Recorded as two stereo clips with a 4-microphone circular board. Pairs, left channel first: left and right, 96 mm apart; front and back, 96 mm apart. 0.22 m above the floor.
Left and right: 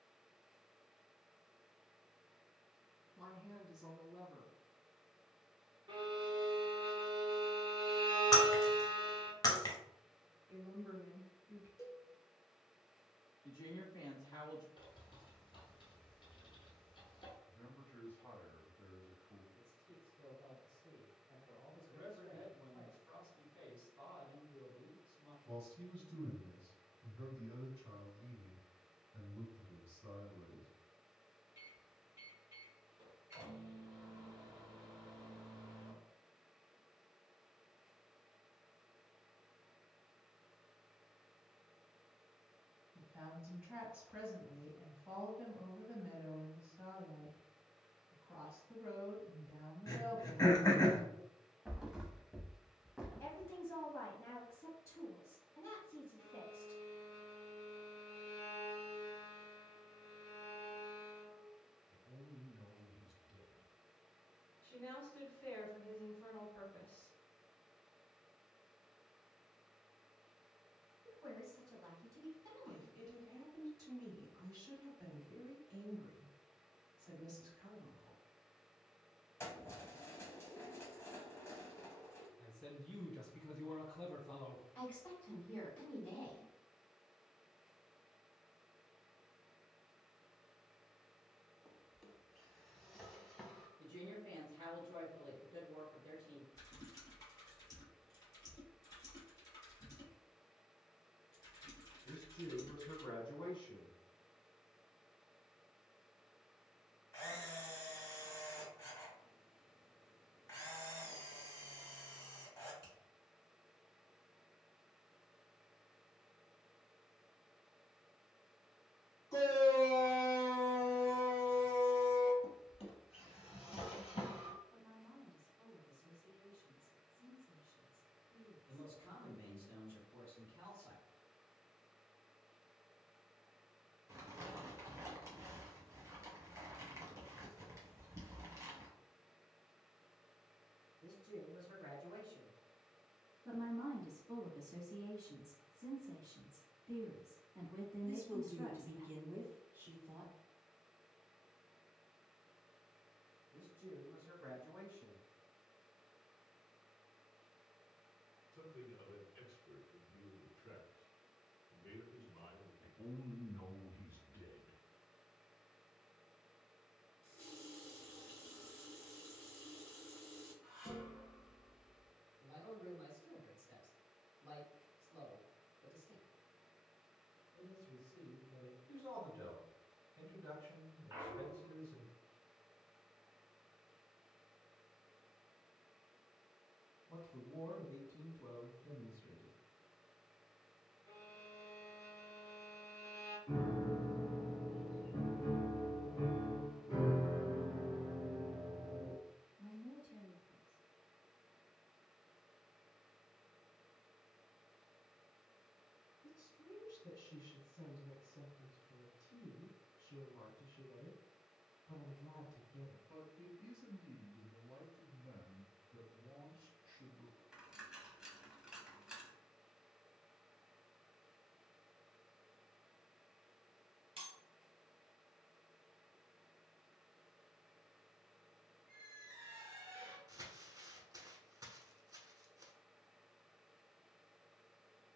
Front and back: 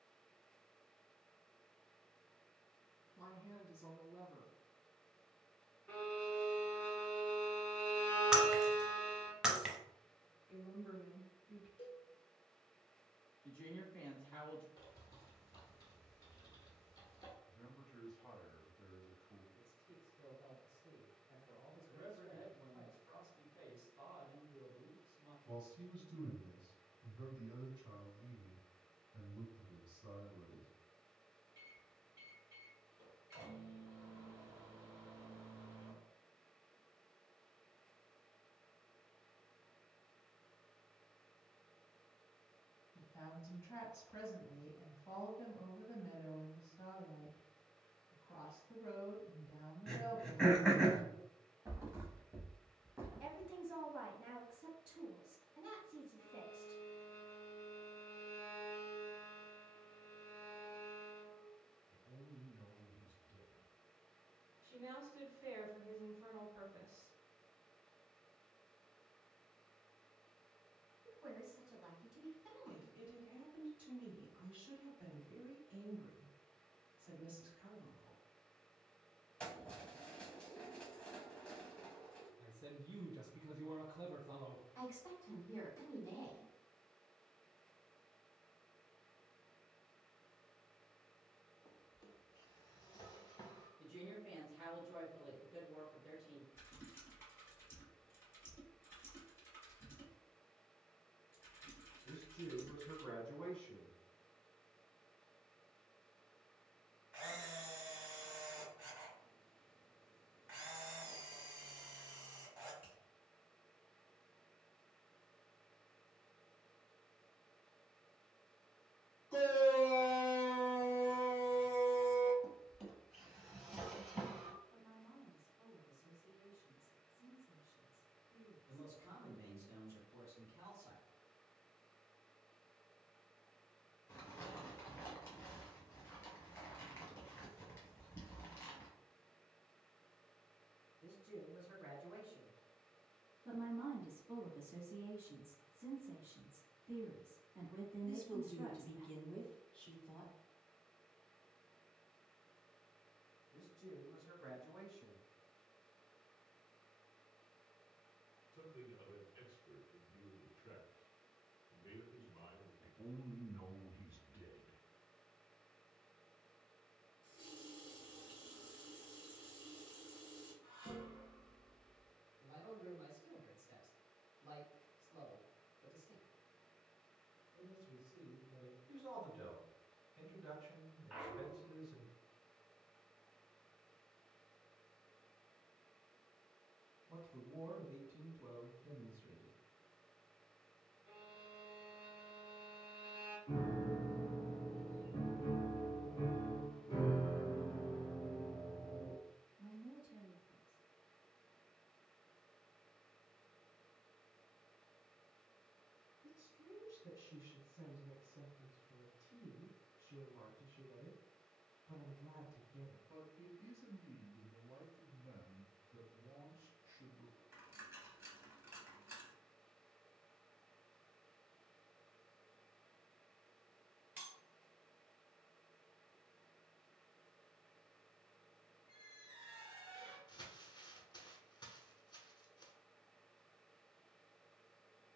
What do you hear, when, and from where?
3.2 s a woman speaking: 10° right, 1.6 m
5.9 s a violin: 75° right, 0.8 m
8.3 s breaking glass: 100° left, 0.6 m
10.5 s a woman speaking: 95° right, 1.0 m
11.8 s a cowbell: 30° left, 0.9 m
13.4 s a woman speaking: 70° left, 1.3 m
14.8 s a bird: 50° left, 1.2 m
17.5 s a man speaking: 75° left, 1.0 m
19.5 s a man speaking: 80° left, 1.6 m
21.9 s a man speaking: 155° right, 2.0 m
25.4 s a man speaking: 145° right, 2.0 m
31.6 s a microwave: 140° right, 1.9 m
43.0 s a woman speaking: 25° right, 1.6 m
49.9 s throat clearing: 80° left, 0.8 m
51.6 s a thud: 170° right, 0.6 m
53.2 s a woman speaking: 110° left, 1.7 m
56.2 s a violin: 20° left, 1.0 m
61.9 s a man speaking: 5° right, 0.9 m
64.6 s a woman speaking: 145° left, 1.2 m
71.0 s a woman speaking: 100° right, 1.2 m
72.7 s a woman speaking: 115° right, 1.9 m
79.4 s keys jangling: 65° left, 0.7 m
82.4 s a man speaking: 170° left, 1.2 m
84.8 s a woman speaking: 30° left, 1.7 m
91.7 s a drawer: 5° left, 0.7 m
93.8 s a woman speaking: 95° right, 2.0 m
96.5 s typing on a keyboard: 55° left, 1.3 m
102.0 s a man speaking: 80° left, 1.5 m
107.1 s a camera shutter: 120° left, 1.5 m
112.8 s a finger snap: 125° right, 1.8 m
119.3 s a shout: 65° left, 1.5 m
122.4 s a drawer: 85° left, 1.6 m
124.7 s a woman speaking: 145° right, 1.8 m
128.7 s a man speaking: 140° right, 1.7 m
134.1 s crumpling: 50° right, 1.1 m
141.0 s a man speaking: 110° right, 1.7 m
143.4 s a woman speaking: 125° right, 1.3 m
148.1 s a woman speaking: 60° right, 1.0 m
153.5 s a man speaking: 75° right, 1.0 m
158.5 s a man speaking: 30° left, 1.7 m
162.8 s a man speaking: 130° right, 1.0 m
167.2 s a running tap: 20° left, 1.4 m
170.6 s dishes clattering: 5° right, 1.0 m
172.4 s a man speaking: 145° right, 2.0 m
177.5 s a man speaking: 105° right, 1.4 m
178.9 s a man speaking: 95° right, 1.5 m
181.1 s a clunk: 105° right, 0.8 m
187.1 s a man speaking: 130° left, 1.4 m
191.1 s a violin: 120° left, 0.9 m
193.5 s a piano: 40° left, 1.2 m
199.6 s a woman speaking: 135° right, 1.2 m
206.2 s a woman speaking: 45° left, 1.7 m
213.1 s a man speaking: 160° right, 1.3 m
217.5 s a dropped coin: 165° right, 0.6 m
224.2 s breaking glass: 110° right, 1.7 m
228.9 s a squeak: 150° right, 1.4 m
230.3 s crumpling: 40° right, 0.6 m